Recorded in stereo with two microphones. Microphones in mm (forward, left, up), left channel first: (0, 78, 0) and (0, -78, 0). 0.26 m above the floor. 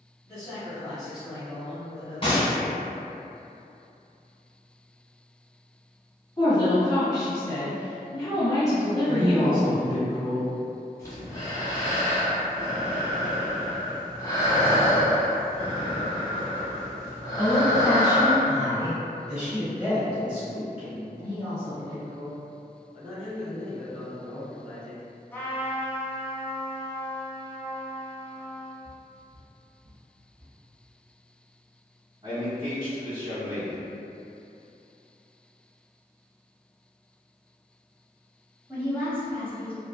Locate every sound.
0.3 s a man speaking: 25° left (ahead or behind), 1.3 m
2.2 s a gunshot: 30° left (ahead or behind), 1.5 m
6.4 s a woman speaking: 25° left (ahead or behind), 1.2 m
9.1 s a woman speaking: 5° right (ahead or behind), 1.3 m
11.0 s breathing: 20° left (ahead or behind), 0.9 m
17.4 s a woman speaking: 25° left (ahead or behind), 0.9 m
19.3 s a man speaking: 10° right (ahead or behind), 1.6 m
21.2 s a woman speaking: 15° right (ahead or behind), 0.9 m
22.9 s a man speaking: 45° right (ahead or behind), 1.6 m
25.3 s a trumpet: 15° left (ahead or behind), 0.5 m
28.8 s footsteps: 45° right (ahead or behind), 0.8 m; by 30.6 s 35° right (ahead or behind), 0.8 m
32.2 s a man speaking: 40° right (ahead or behind), 1.7 m
38.7 s a woman speaking: 15° right (ahead or behind), 1.1 m